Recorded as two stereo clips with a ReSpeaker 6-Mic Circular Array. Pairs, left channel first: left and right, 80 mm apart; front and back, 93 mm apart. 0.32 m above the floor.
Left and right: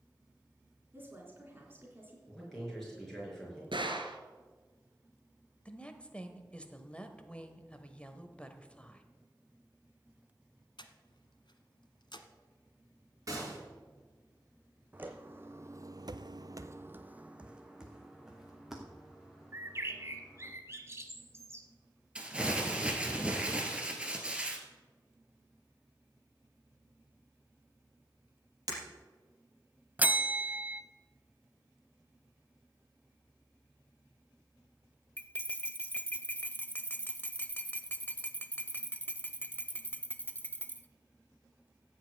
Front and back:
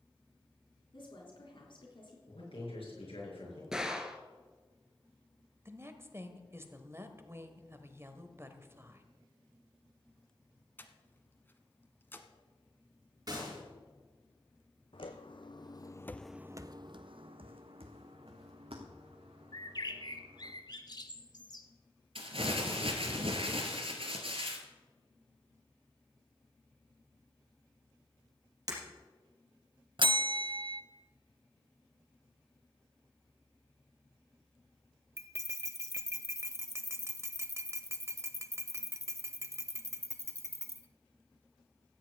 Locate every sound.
0.9 s a woman speaking: 25° right, 4 m
2.3 s a man speaking: 5° left, 6.5 m
3.7 s a gunshot: 95° right, 1.2 m
5.7 s a woman speaking: 150° left, 1.1 m
10.8 s breathing: 70° left, 1.0 m
13.3 s a gunshot: 135° right, 5 m
14.9 s footsteps: 25° right, 1.5 m; by 20.5 s straight behind, 4.5 m
19.5 s a bird: 35° right, 1.1 m
22.1 s crumpling: 165° right, 2 m
28.7 s breaking glass: 130° right, 4 m
30.0 s a bell: 160° right, 0.7 m
35.2 s cutlery clinking: 140° left, 0.7 m